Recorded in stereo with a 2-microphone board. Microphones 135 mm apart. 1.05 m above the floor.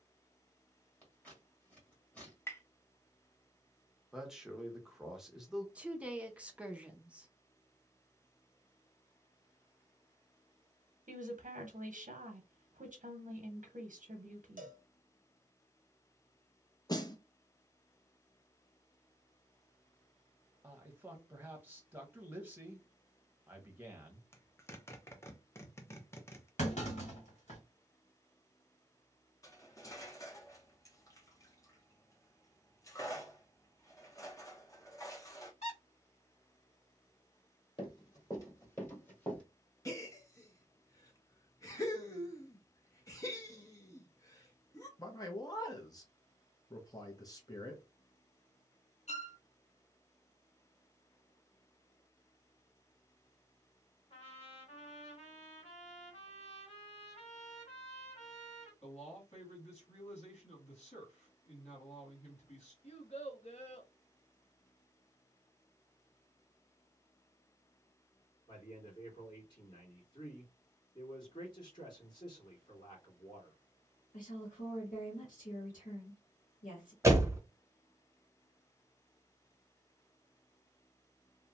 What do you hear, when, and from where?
1.0 s scissors: 10° left (ahead or behind), 1.5 m
2.5 s tapping: 20° left (ahead or behind), 0.5 m
4.1 s a man speaking: 5° right (ahead or behind), 0.7 m
5.8 s a woman speaking: 10° right (ahead or behind), 0.5 m
11.1 s a woman speaking: 70° right (ahead or behind), 0.8 m
14.6 s a cowbell: 80° right, 0.7 m
16.9 s a snare drum: 30° left (ahead or behind), 0.5 m
20.6 s a man speaking: 15° right (ahead or behind), 0.9 m
24.3 s a zipper: 20° left (ahead or behind), 0.6 m
26.6 s a clunk: 55° left (ahead or behind), 1.4 m
29.4 s cutlery clinking: 25° left (ahead or behind), 0.7 m
35.6 s a squeak: 50° left (ahead or behind), 1.2 m
37.8 s running footsteps: 35° left (ahead or behind), 1.9 m; by 39.4 s 5° left (ahead or behind), 1.8 m
39.9 s a gasp: 25° left (ahead or behind), 0.7 m
45.0 s a man speaking: 30° left (ahead or behind), 0.7 m
49.1 s a violin: 55° left (ahead or behind), 0.5 m
54.1 s a trumpet: 50° left (ahead or behind), 1.9 m
58.8 s a man speaking: 55° left (ahead or behind), 1.9 m
62.8 s a child speaking: 50° left (ahead or behind), 0.9 m
68.5 s a man speaking: 40° left (ahead or behind), 1.6 m
74.1 s a woman speaking: 80° left, 1.1 m
77.0 s a door slam: 20° right (ahead or behind), 0.7 m